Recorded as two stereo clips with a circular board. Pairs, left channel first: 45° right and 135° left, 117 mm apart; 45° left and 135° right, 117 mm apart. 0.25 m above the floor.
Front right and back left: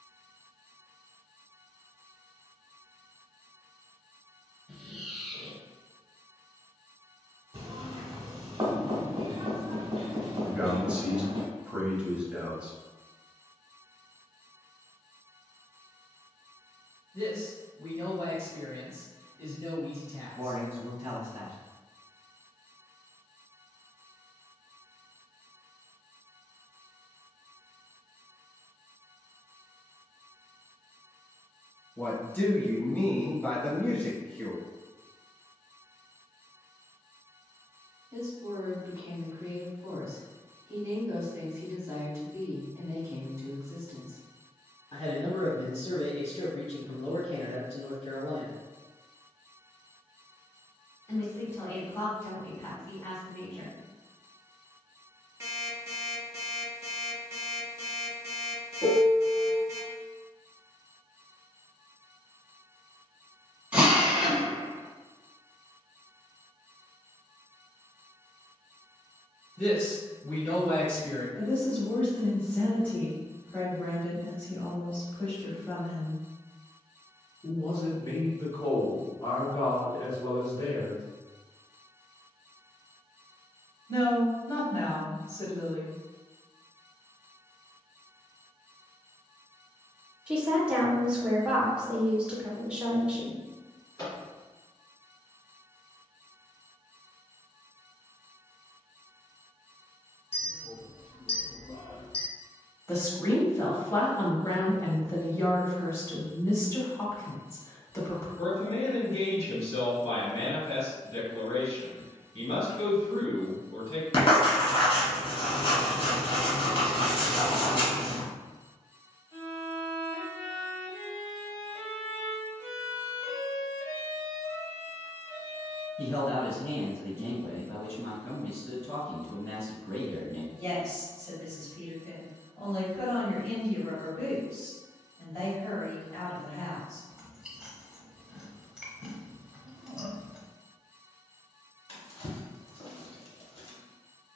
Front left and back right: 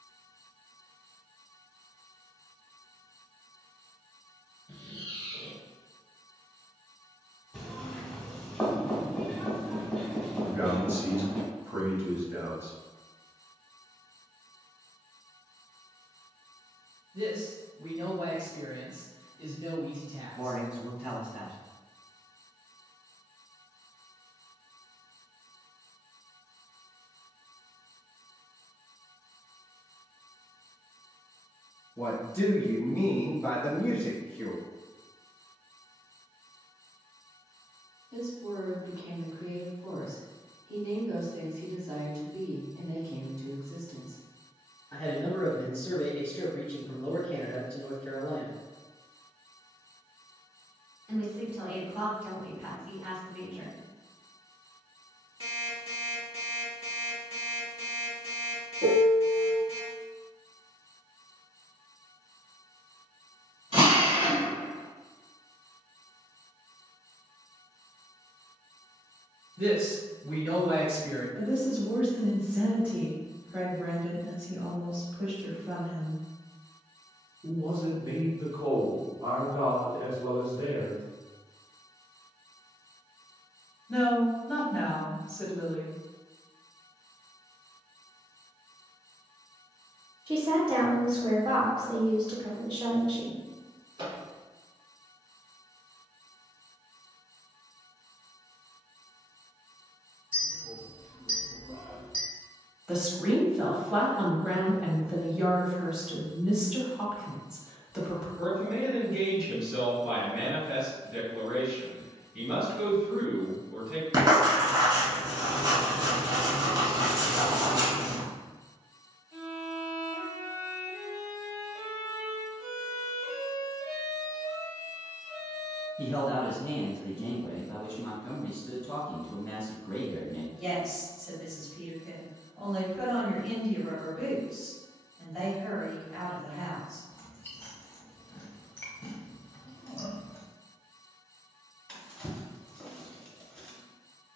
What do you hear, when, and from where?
4.7 s a squeak: 50° left, 1.0 m
7.5 s knocking: 125° left, 0.9 m
10.4 s a man speaking: 165° right, 0.9 m
17.1 s a man speaking: 100° right, 1.6 m
20.4 s a man speaking: 160° left, 1.1 m
32.0 s a man speaking: 10° left, 1.1 m
38.1 s a woman speaking: straight behind, 1.4 m
44.9 s a man speaking: 15° right, 1.2 m
51.1 s a woman speaking: 70° right, 1.5 m
55.4 s an alarm clock: 165° right, 1.2 m
58.8 s a piano: 155° right, 1.4 m
63.7 s a drill: 150° right, 1.7 m
69.6 s a man speaking: 90° right, 1.3 m
71.3 s a woman speaking: 90° right, 1.0 m
77.4 s a man speaking: 90° right, 1.7 m
83.9 s a woman speaking: 35° right, 1.2 m
90.3 s a woman speaking: 150° right, 1.3 m
94.0 s a microwave: 100° right, 1.8 m
100.3 s a clink: 30° right, 1.4 m
102.9 s a woman speaking: 55° right, 1.1 m
108.4 s a man speaking: 60° right, 1.7 m
114.1 s writing: 85° right, 0.9 m
119.3 s a violin: 95° right, 1.4 m
126.0 s a man speaking: straight ahead, 1.4 m
130.5 s a woman speaking: 50° right, 1.6 m
137.1 s chewing: 65° left, 0.9 m
141.9 s a drawer: 35° right, 1.2 m